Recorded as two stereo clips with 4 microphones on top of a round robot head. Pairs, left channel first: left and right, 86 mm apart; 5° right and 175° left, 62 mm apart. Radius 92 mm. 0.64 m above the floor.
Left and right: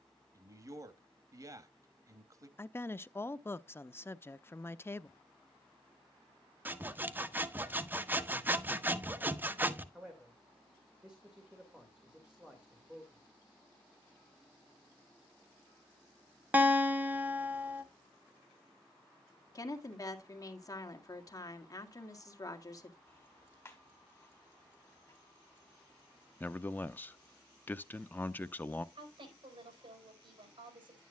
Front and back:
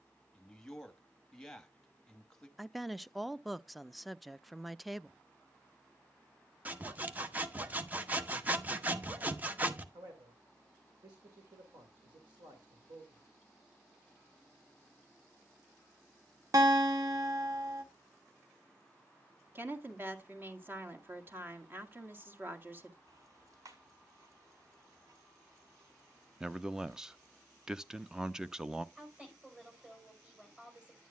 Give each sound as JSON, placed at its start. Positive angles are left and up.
{"t": 0.3, "sound": "a man speaking", "azimuth_deg": -80, "distance_m": 1.4}
{"t": 2.6, "sound": "a woman speaking", "azimuth_deg": 85, "distance_m": 0.6}
{"t": 6.7, "sound": "sawing", "azimuth_deg": -140, "distance_m": 1.1}
{"t": 9.9, "sound": "a man speaking", "azimuth_deg": -170, "distance_m": 2.5}
{"t": 16.5, "sound": "a guitar", "azimuth_deg": -160, "distance_m": 1.5}
{"t": 19.6, "sound": "a woman speaking", "azimuth_deg": 130, "distance_m": 2.0}
{"t": 23.1, "sound": "ticking", "azimuth_deg": 155, "distance_m": 4.0}
{"t": 26.4, "sound": "a man speaking", "azimuth_deg": 110, "distance_m": 0.5}
{"t": 28.9, "sound": "a woman speaking", "azimuth_deg": -110, "distance_m": 4.5}